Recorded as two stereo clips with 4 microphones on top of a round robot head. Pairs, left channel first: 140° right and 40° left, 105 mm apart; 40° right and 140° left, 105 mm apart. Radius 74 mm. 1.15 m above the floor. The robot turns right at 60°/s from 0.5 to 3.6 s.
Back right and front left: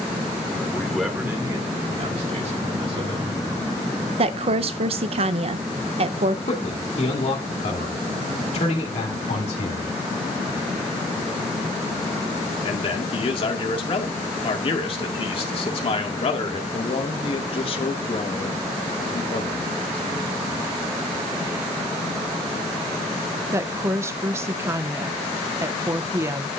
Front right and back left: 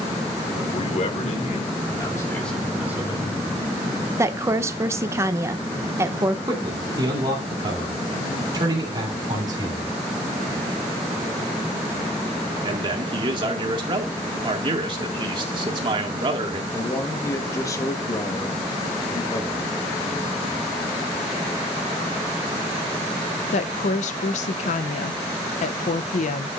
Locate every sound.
0.7 s a man speaking: 70° right, 2.0 m; by 3.4 s 95° left, 2.0 m
4.2 s a woman speaking: 75° left, 0.6 m
6.5 s a man speaking: 165° right, 2 m
12.7 s a man speaking: 175° right, 1.9 m
16.7 s a man speaking: 100° right, 1.2 m
23.5 s a woman speaking: 25° right, 0.6 m